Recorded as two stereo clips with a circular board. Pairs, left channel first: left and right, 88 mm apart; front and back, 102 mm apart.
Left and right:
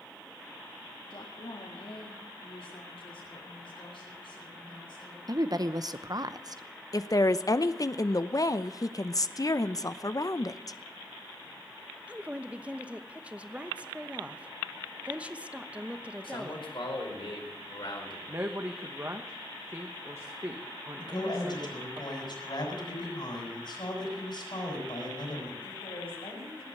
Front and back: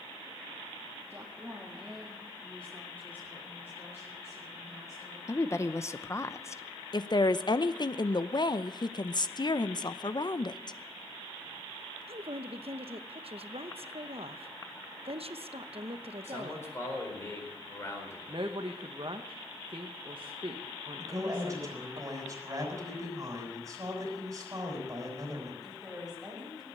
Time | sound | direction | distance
1.1 | a woman speaking | 120° left | 1.8 m
5.3 | a woman speaking | 55° right | 0.8 m
6.9 | a woman speaking | 45° left | 0.7 m
12.1 | a woman speaking | 165° right | 0.8 m
16.2 | a man speaking | 65° left | 4.5 m
18.3 | a woman speaking | 145° right | 1.2 m
21.0 | a woman speaking | 120° left | 5.5 m
25.6 | a woman speaking | 95° left | 7 m